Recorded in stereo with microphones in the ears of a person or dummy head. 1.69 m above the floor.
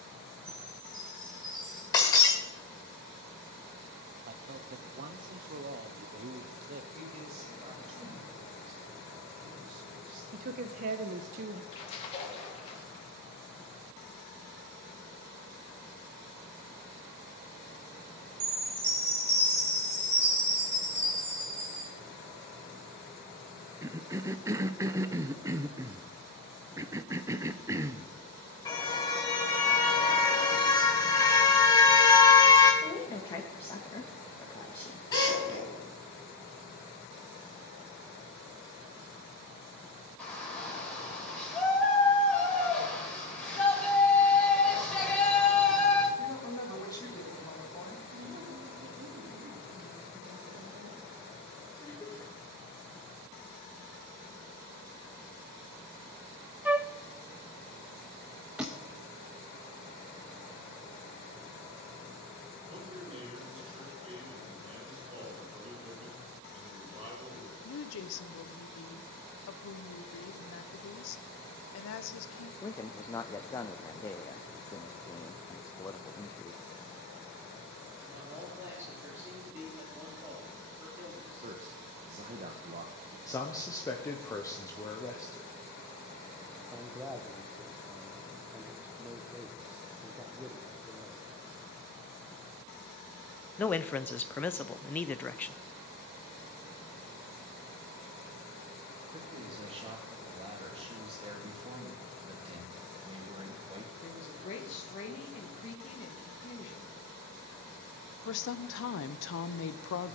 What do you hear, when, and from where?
0.5 s a chime: centre (ahead or behind), 8.5 m
1.9 s breaking glass: 15° left (ahead or behind), 1.5 m
4.3 s a man speaking: 50° right (ahead or behind), 1.1 m
6.9 s a man speaking: 25° right (ahead or behind), 8 m
10.3 s a woman speaking: 40° right (ahead or behind), 0.8 m
11.7 s a splash: 35° left (ahead or behind), 4 m
18.4 s a chime: 10° right (ahead or behind), 1.7 m
23.8 s a cough: 20° right (ahead or behind), 0.8 m
28.6 s a car horn: 25° left (ahead or behind), 3 m
32.8 s a woman speaking: 25° left (ahead or behind), 1.8 m
35.1 s a drill: 25° left (ahead or behind), 8.5 m
40.2 s a shout: 5° left (ahead or behind), 7 m
46.2 s a woman speaking: 20° left (ahead or behind), 3.5 m
48.1 s a woman speaking: 45° right (ahead or behind), 4.5 m
51.8 s laughter: 10° left (ahead or behind), 2 m
56.6 s a flute: 10° right (ahead or behind), 0.5 m
58.6 s a thud: 5° right (ahead or behind), 1.0 m
62.7 s a man speaking: 30° right (ahead or behind), 9 m
67.6 s a woman speaking: 75° left (ahead or behind), 1.1 m
72.6 s a man speaking: 20° left (ahead or behind), 0.5 m
78.0 s a man speaking: 15° right (ahead or behind), 4 m
81.4 s a man speaking: 40° right (ahead or behind), 1.5 m
83.3 s a man speaking: 20° left (ahead or behind), 1.1 m
86.7 s a man speaking: 10° right (ahead or behind), 1.1 m
93.6 s a man speaking: 15° left (ahead or behind), 0.5 m
99.1 s a man speaking: 30° right (ahead or behind), 3 m
104.0 s a woman speaking: 40° left (ahead or behind), 2 m
108.2 s a woman speaking: 70° left (ahead or behind), 0.9 m